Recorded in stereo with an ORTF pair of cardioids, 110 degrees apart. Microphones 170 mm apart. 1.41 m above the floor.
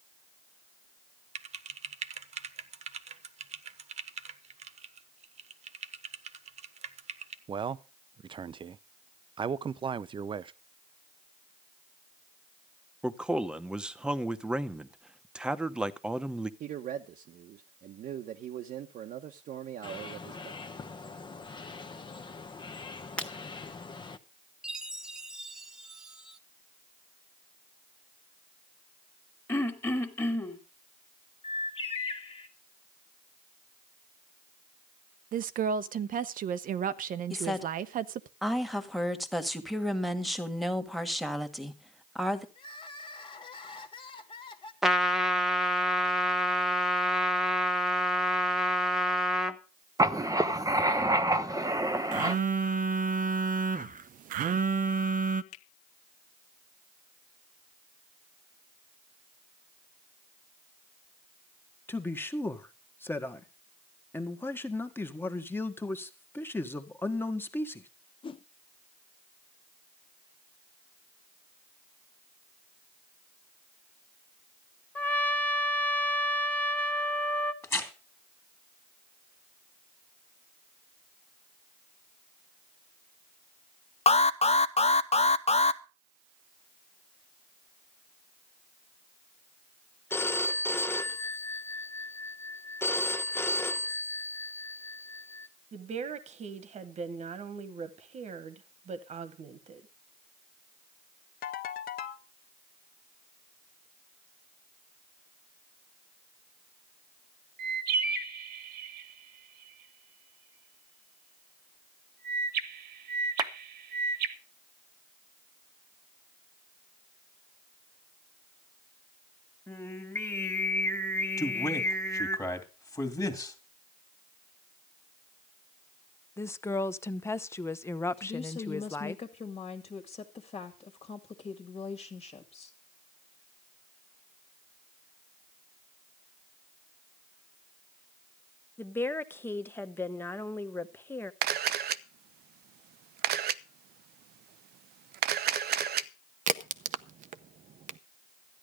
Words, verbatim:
Well, returned he, I will comply with your wish. For Colin was hung with raiment, tattered like autumn leaves. Peter read this news and knew that he was in for another stormy hour with his God. This girl's tempestuous eruption into said, his life had supplied. I have heard that superior men show no partiality. Are they? To be sure, said I. And why should not these waters yield to us fishes of unknown species? The barricade had been not only repaired, but augmented. To wait, she cried, for this. This girl's tempestuous eruption so, into his life. You must make up your mind to accept the fact of complicated relationships. The barricade had been not only repaired.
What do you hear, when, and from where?
1.4 s typing on a keyboard: 40° right, 1.2 m
7.5 s a man speaking: 30° right, 0.7 m
13.0 s a man speaking: 5° right, 1.1 m
16.6 s a man speaking: 55° right, 1.0 m
19.8 s a bird: 30° left, 1.0 m
23.2 s breaking glass: 10° left, 1.7 m
24.6 s a chime: 5° right, 0.9 m
29.5 s throat clearing: 15° left, 2 m
31.4 s a bird: 35° left, 1.7 m
35.3 s a woman speaking: 60° right, 0.8 m
37.3 s a woman speaking: straight ahead, 1.7 m
42.5 s crying: 30° left, 1.9 m
44.8 s a trumpet: straight ahead, 1.1 m
50.0 s writing: 20° right, 1.0 m
52.1 s a phone buzzing: 55° right, 0.6 m
55.5 s a finger snap: 45° left, 1.6 m
61.9 s a man speaking: 15° left, 1.5 m
68.2 s a whoosh: 35° left, 0.7 m
75.0 s a trumpet: 10° left, 1.7 m
77.6 s tearing paper: 15° left, 2.5 m
84.1 s an alarm: 40° left, 0.7 m
90.1 s a phone ringing: 15° left, 0.9 m
95.7 s a woman speaking: 40° right, 1.4 m
101.4 s a ringtone: 70° left, 1.1 m
107.6 s a bird: 70° right, 1.4 m
113.4 s a clap: 25° right, 1.1 m
119.7 s singing: 15° left, 2.5 m
121.4 s a man speaking: 20° left, 2.5 m
126.4 s a woman speaking: 15° left, 0.8 m
128.2 s a woman speaking: 35° left, 2.0 m
138.8 s a woman speaking: 15° left, 1.0 m
141.4 s a camera shutter: 70° right, 0.6 m
146.5 s a crack: 50° right, 0.8 m